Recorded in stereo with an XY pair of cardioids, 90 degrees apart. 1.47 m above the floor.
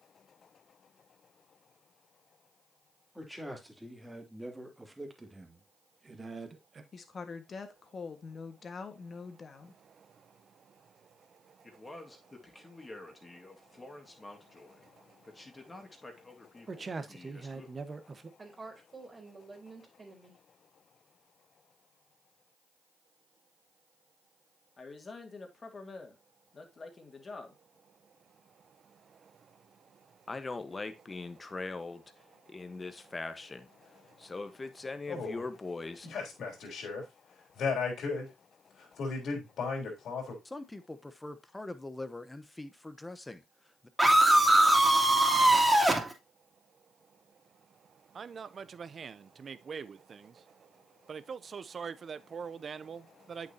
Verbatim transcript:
Her chastity had never afflicted him. It had... He's caught her death cold, no doubt, no doubt. It was the peculiarity of Florence Mountjoy that she did not expect other people Her chastity to be had never afflicted... An artful and malignant enemy. I resigned in a proper manner, not liking the job. I don't like being trailed in this fashion. So if it's any of oh, your boys... Yes, Master Sheriff. That I could. Though they did bind a cloth of... Some people prefer part of the liver and feet for dressing. I'm not much of a hand to make way with things, but I felt so sorry for that poor old animal that I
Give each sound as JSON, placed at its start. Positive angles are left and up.
{"t": 3.1, "sound": "a man speaking", "azimuth_deg": 0, "distance_m": 3.0}
{"t": 6.9, "sound": "a woman speaking", "azimuth_deg": 45, "distance_m": 1.5}
{"t": 11.6, "sound": "a man speaking", "azimuth_deg": 25, "distance_m": 2.0}
{"t": 16.7, "sound": "a man speaking", "azimuth_deg": -35, "distance_m": 1.2}
{"t": 18.4, "sound": "a woman speaking", "azimuth_deg": -30, "distance_m": 3.5}
{"t": 24.8, "sound": "a man speaking", "azimuth_deg": 40, "distance_m": 2.5}
{"t": 30.3, "sound": "a man speaking", "azimuth_deg": 30, "distance_m": 1.2}
{"t": 35.1, "sound": "a man speaking", "azimuth_deg": 70, "distance_m": 3.5}
{"t": 40.5, "sound": "a man speaking", "azimuth_deg": 15, "distance_m": 0.9}
{"t": 44.0, "sound": "a scream", "azimuth_deg": -10, "distance_m": 3.0}
{"t": 48.1, "sound": "a man speaking", "azimuth_deg": -45, "distance_m": 0.6}